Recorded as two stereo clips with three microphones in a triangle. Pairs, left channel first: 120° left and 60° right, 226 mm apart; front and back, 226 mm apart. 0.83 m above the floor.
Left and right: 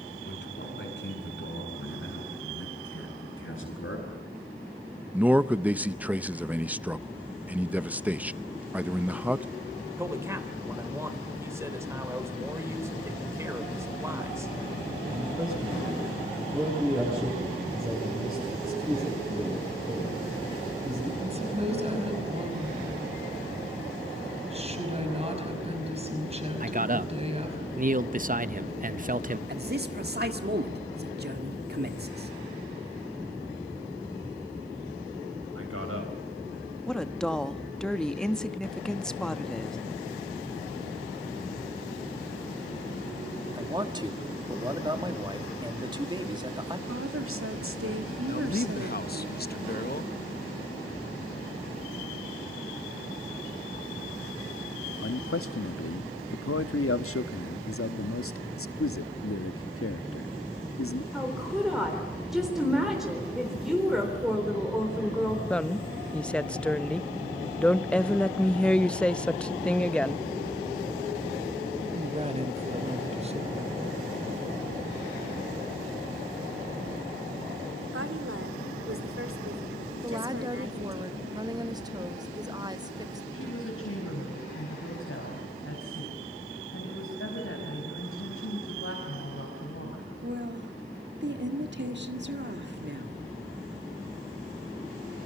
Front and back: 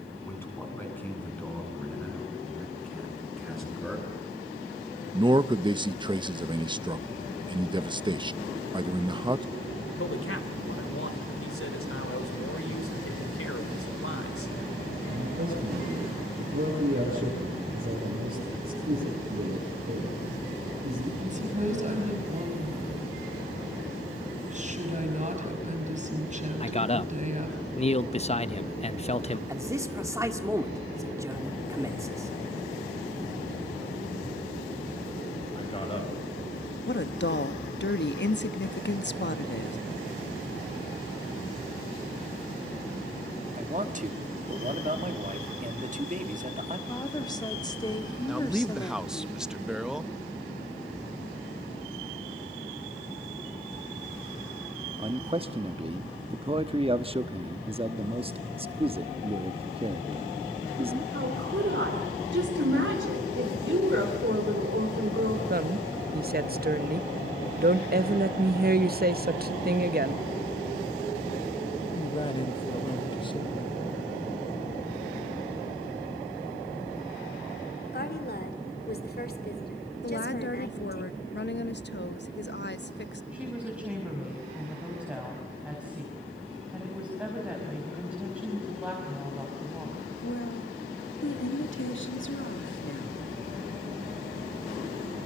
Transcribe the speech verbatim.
When twilight came, the dog ran out and met Cat and Cassenberg. Nor could they see traces of any struggle, any devastation, either in the hut. I told the captain what I wanted. He said as how I was more use in taking care of his supplies. Wielkie Jarszek zajęty stróżem is the supposed I have gone. Should I not have been disenchanted? I got up, kneeled beside him, and felt him. At this precise moment, the journey commences. I got up. What a dull, dirty, insignificant spot it is. I want to, but what about my wife and the two babies at the hut? Father said stay here. Now leave son. the house, Mister Barrel. Unquestionably, the poetry of Chopin is of the most exquisite lyric character. Isn't How could I? Just imagine if you were a poor little orphan girl. Son, he said sternly, don't ever let me hear you say such a thing again. He ran in for a moment to sit there. Barney Lud was the first visitor. The lad darted forward, running on his toes, his eyes fixed. She was a chambermaid in the hotel at sea, and it was evidently her intention to blackmail Doctor Walker. Well, the invitations are off now.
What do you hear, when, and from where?
0.2 s a man speaking: 80° left, 7 m; by 4.2 s 90° left, 10.5 m
5.1 s a man speaking: 140° right, 0.6 m
10.0 s a man speaking: 20° left, 3 m
15.1 s a man speaking: 135° right, 9.5 m
21.2 s a woman speaking: 125° right, 5.5 m
26.6 s a man speaking: 40° right, 0.6 m
29.5 s a man speaking: 105° right, 1.7 m
35.5 s a man speaking: 65° right, 5.5 m
36.9 s a woman speaking: 35° left, 0.9 m
43.5 s a man speaking: 130° right, 2.0 m
46.9 s a woman speaking: 70° right, 1.8 m
48.3 s a man speaking: 95° left, 0.6 m
55.0 s a man speaking: 115° left, 1.1 m
61.1 s a woman speaking: 150° right, 3.5 m
65.5 s a woman speaking: 155° right, 0.6 m
72.0 s a man speaking: 40° right, 0.8 m
77.9 s a woman speaking: 45° right, 2 m
80.0 s a woman speaking: 5° left, 0.7 m
83.3 s a woman speaking: 95° left, 5 m
90.2 s a woman speaking: 25° right, 1.9 m